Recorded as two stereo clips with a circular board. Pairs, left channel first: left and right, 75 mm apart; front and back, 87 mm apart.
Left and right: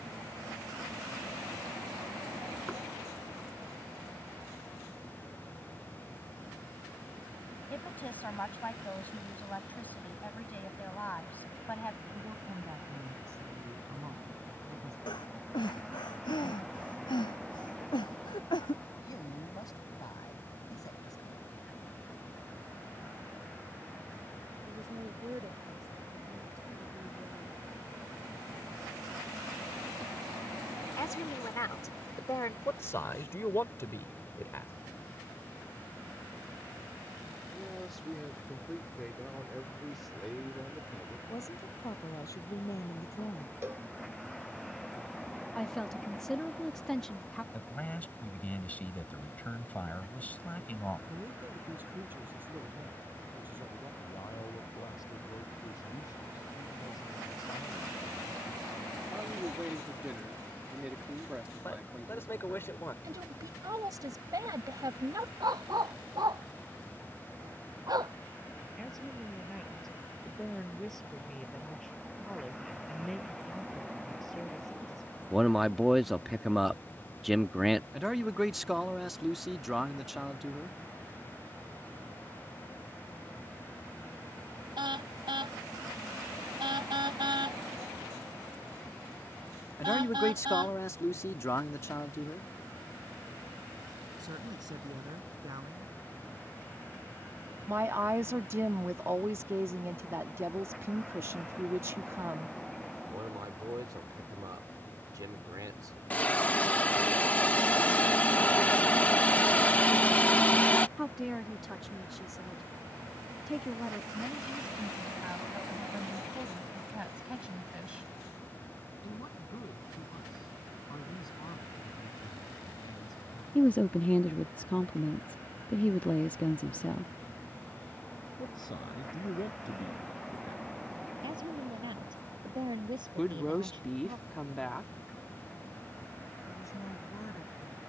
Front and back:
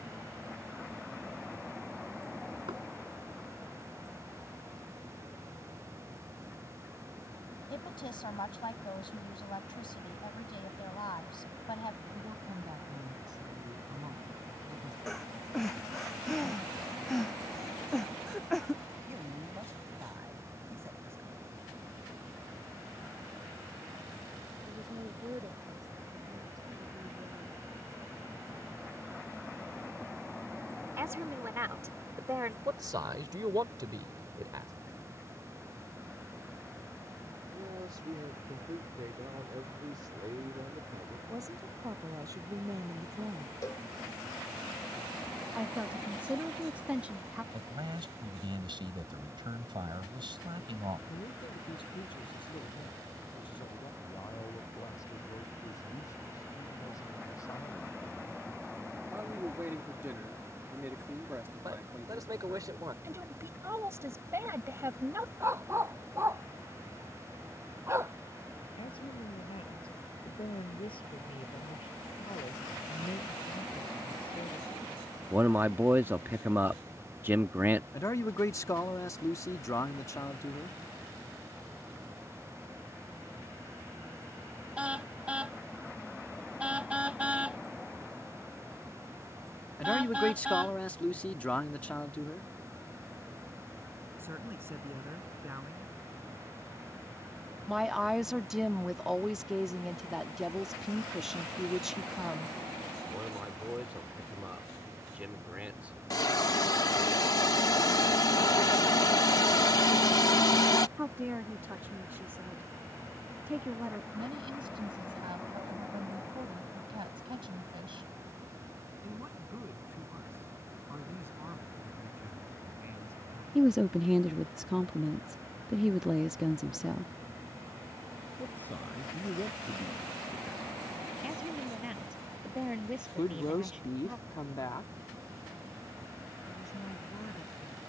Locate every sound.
2.7 s knocking: 175° left
7.7 s a woman speaking: 25° left
12.1 s a woman speaking: 145° right
15.1 s breathing: 85° left
19.0 s a man speaking: 120° left
24.7 s a woman speaking: 135° right
31.0 s a woman speaking: 125° left
32.6 s a man speaking: 140° left
37.5 s a man speaking: straight behind
41.3 s a woman speaking: 130° left
43.6 s a cowbell: 40° right
45.5 s a woman speaking: 155° left
47.5 s a man speaking: 160° left
51.1 s a man speaking: 25° right
54.0 s a man speaking: 50° left
59.1 s a man speaking: 150° right
61.6 s a man speaking: 145° left
63.0 s a woman speaking: 125° right
65.4 s a dog barking: 120° right
68.8 s a woman speaking: 5° left
75.3 s a man speaking: 175° right
77.9 s a man speaking: 5° right
84.8 s a car horn: 105° right
89.8 s a man speaking: 70° left
94.2 s a man speaking: 115° right
97.7 s a woman speaking: 100° right
103.1 s a man speaking: 110° right
106.1 s a hiss: 30° left
111.0 s a woman speaking: straight behind
114.1 s a woman speaking: 165° right
119.0 s a man speaking: 120° left
123.5 s a woman speaking: 110° left
128.4 s a man speaking: 70° left
131.2 s a woman speaking: 100° right
133.2 s a woman speaking: 15° left
136.5 s a woman speaking: 50° left